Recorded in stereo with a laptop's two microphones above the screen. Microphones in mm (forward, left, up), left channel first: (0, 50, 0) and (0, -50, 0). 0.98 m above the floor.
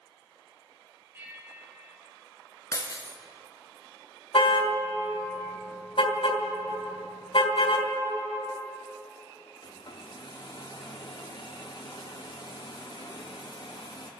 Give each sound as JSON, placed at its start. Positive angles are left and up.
{"t": 1.1, "sound": "a bell", "side_deg": -25, "distance_m": 6.0}
{"t": 2.7, "sound": "breaking glass", "side_deg": 35, "distance_m": 2.5}
{"t": 4.3, "sound": "a car horn", "side_deg": 65, "distance_m": 2.5}
{"t": 9.6, "sound": "a hair dryer", "side_deg": 50, "distance_m": 1.1}